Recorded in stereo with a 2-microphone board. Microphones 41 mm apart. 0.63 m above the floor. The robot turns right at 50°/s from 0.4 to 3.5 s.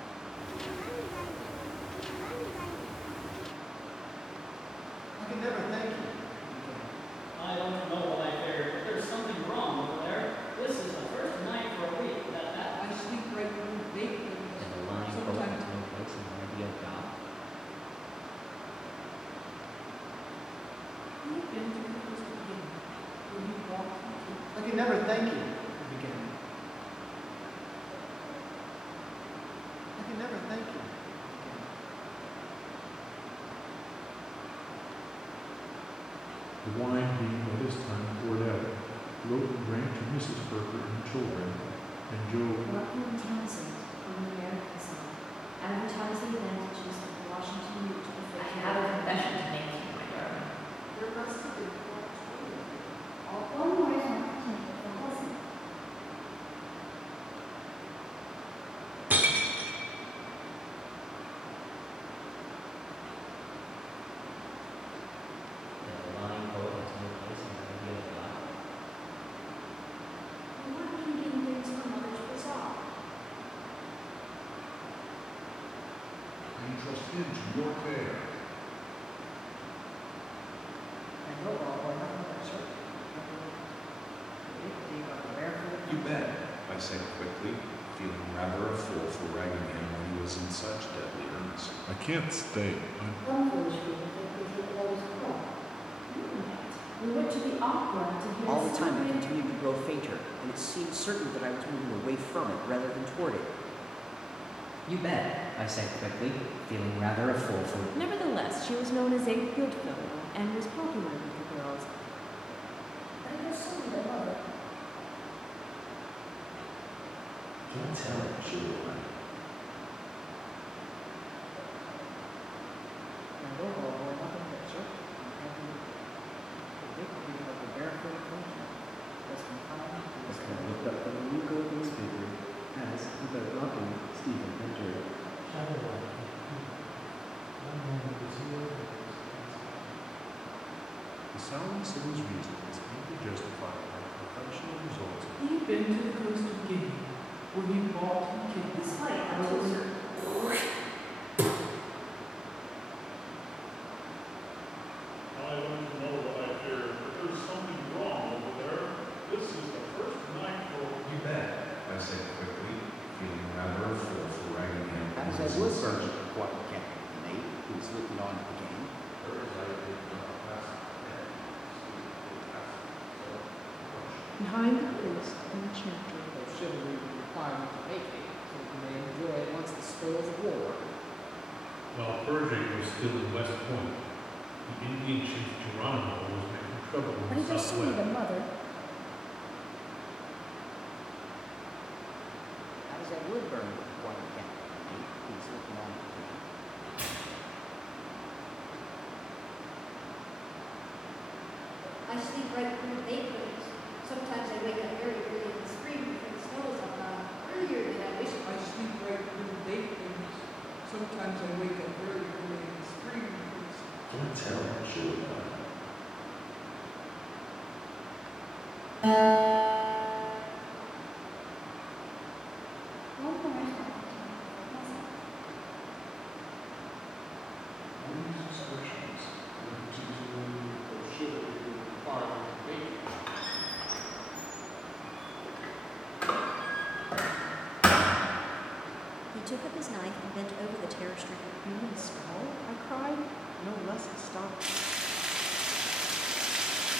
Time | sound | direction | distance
5.2 | a man speaking | 5° left (ahead or behind) | 1.2 m
7.4 | a man speaking | 60° left (ahead or behind) | 2.5 m
12.8 | a woman speaking | 35° left (ahead or behind) | 1.3 m
14.6 | a man speaking | 20° right (ahead or behind) | 0.6 m
21.2 | a woman speaking | 5° right (ahead or behind) | 1.7 m
24.6 | a man speaking | 30° right (ahead or behind) | 1.4 m
30.0 | a man speaking | centre (ahead or behind) | 0.6 m
36.6 | a man speaking | 35° left (ahead or behind) | 0.8 m
42.7 | a woman speaking | 25° right (ahead or behind) | 1.2 m
48.4 | a woman speaking | 55° left (ahead or behind) | 2.5 m
51.0 | a woman speaking | 55° left (ahead or behind) | 1.8 m
53.5 | a woman speaking | 60° left (ahead or behind) | 3 m
59.1 | breaking glass | 50° right (ahead or behind) | 0.6 m
65.9 | a man speaking | 40° right (ahead or behind) | 2 m
70.6 | a woman speaking | 20° right (ahead or behind) | 1.9 m
76.6 | a man speaking | 45° left (ahead or behind) | 2 m
81.3 | a man speaking | 20° left (ahead or behind) | 1.2 m
85.8 | a man speaking | 10° left (ahead or behind) | 1.2 m
91.9 | a man speaking | 20° right (ahead or behind) | 0.5 m
93.2 | a woman speaking | 35° left (ahead or behind) | 2 m
96.1 | a woman speaking | 50° right (ahead or behind) | 1.3 m
98.5 | a man speaking | 20° right (ahead or behind) | 0.6 m
104.9 | a man speaking | 15° right (ahead or behind) | 0.8 m
108.0 | a woman speaking | 10° left (ahead or behind) | 0.6 m
113.2 | a man speaking | 70° left (ahead or behind) | 2.5 m
117.6 | a man speaking | 65° right (ahead or behind) | 3 m
123.4 | a man speaking | 30° right (ahead or behind) | 0.7 m
130.3 | a man speaking | 15° left (ahead or behind) | 1.0 m
135.4 | a man speaking | 55° right (ahead or behind) | 3 m
141.3 | a man speaking | 15° right (ahead or behind) | 1.1 m
145.4 | a woman speaking | 30° right (ahead or behind) | 1.8 m
148.8 | a woman speaking | 60° right (ahead or behind) | 2 m
150.2 | throat clearing | 75° right (ahead or behind) | 1.0 m
155.3 | a man speaking | 45° left (ahead or behind) | 2.5 m
161.0 | a man speaking | 70° left (ahead or behind) | 2.5 m
165.2 | a man speaking | 30° right (ahead or behind) | 0.9 m
169.2 | a man speaking | 45° left (ahead or behind) | 2.5 m
174.4 | a woman speaking | 20° left (ahead or behind) | 0.5 m
176.3 | a man speaking | 10° right (ahead or behind) | 0.7 m
181.9 | a man speaking | 50° right (ahead or behind) | 2 m
187.3 | a man speaking | 15° right (ahead or behind) | 0.6 m
192.9 | a man speaking | 25° left (ahead or behind) | 0.6 m
197.0 | tearing paper | 55° right (ahead or behind) | 2 m
202.1 | a woman speaking | 20° right (ahead or behind) | 1.8 m
208.4 | a woman speaking | 5° right (ahead or behind) | 1.4 m
214.0 | a man speaking | 55° left (ahead or behind) | 2.5 m
219.0 | a guitar | 55° right (ahead or behind) | 2.5 m
223.2 | a woman speaking | 45° left (ahead or behind) | 1.2 m
228.0 | a man speaking | 65° left (ahead or behind) | 3 m
230.9 | a man speaking | 40° right (ahead or behind) | 1.6 m
233.1 | a squeak | 40° left (ahead or behind) | 1.2 m
239.3 | a woman speaking | 10° right (ahead or behind) | 0.6 m
241.7 | a woman speaking | 25° left (ahead or behind) | 0.6 m
244.6 | frying | 20° right (ahead or behind) | 0.7 m